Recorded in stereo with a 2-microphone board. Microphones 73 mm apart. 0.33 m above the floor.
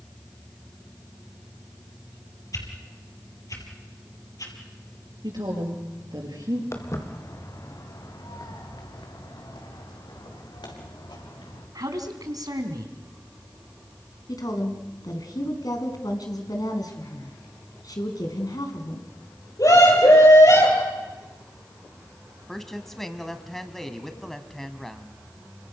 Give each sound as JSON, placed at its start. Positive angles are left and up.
{"t": 2.5, "sound": "a whoosh", "side_deg": 50, "distance_m": 4.0}
{"t": 5.2, "sound": "a woman speaking", "side_deg": -70, "distance_m": 7.5}
{"t": 6.7, "sound": "footsteps", "side_deg": 40, "distance_m": 4.5}
{"t": 11.8, "sound": "a man speaking", "side_deg": -65, "distance_m": 3.0}
{"t": 14.3, "sound": "a woman speaking", "side_deg": 60, "distance_m": 3.5}
{"t": 19.6, "sound": "a scream", "side_deg": 55, "distance_m": 10.0}
{"t": 22.5, "sound": "a woman speaking", "side_deg": 5, "distance_m": 2.0}